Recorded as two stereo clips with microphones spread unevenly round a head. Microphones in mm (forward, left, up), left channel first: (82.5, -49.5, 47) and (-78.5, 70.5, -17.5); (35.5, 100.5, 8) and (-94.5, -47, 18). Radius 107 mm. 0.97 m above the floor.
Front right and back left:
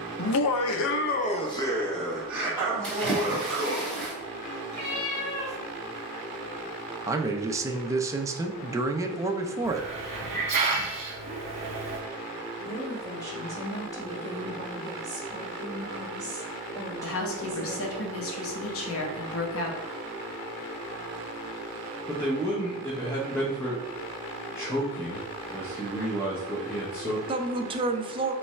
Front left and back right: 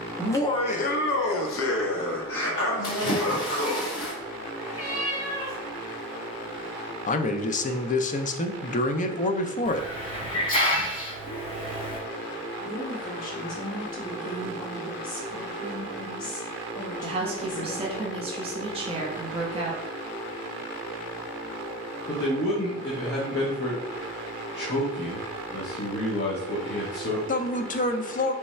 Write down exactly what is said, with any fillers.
Why, hello there, and welcome. I'm ready to sing this instant, during it, or before it. The housekeeper set her mistress in a chair and broke out. But they wouldn't if it hadn't been for choking as he realized what he had so. Someone turned floor.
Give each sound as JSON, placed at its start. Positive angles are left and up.
{"t": 0.2, "sound": "laughter", "azimuth_deg": -35, "distance_m": 0.6}
{"t": 2.8, "sound": "a splash", "azimuth_deg": 45, "distance_m": 1.9}
{"t": 4.7, "sound": "a cat meowing", "azimuth_deg": -25, "distance_m": 1.6}
{"t": 7.1, "sound": "a man speaking", "azimuth_deg": 85, "distance_m": 0.5}
{"t": 9.7, "sound": "a hiss", "azimuth_deg": 95, "distance_m": 1.4}
{"t": 12.6, "sound": "a woman speaking", "azimuth_deg": 45, "distance_m": 1.9}
{"t": 17.0, "sound": "a woman speaking", "azimuth_deg": -65, "distance_m": 0.9}
{"t": 22.1, "sound": "a man speaking", "azimuth_deg": 55, "distance_m": 1.0}
{"t": 27.3, "sound": "a woman speaking", "azimuth_deg": 90, "distance_m": 0.6}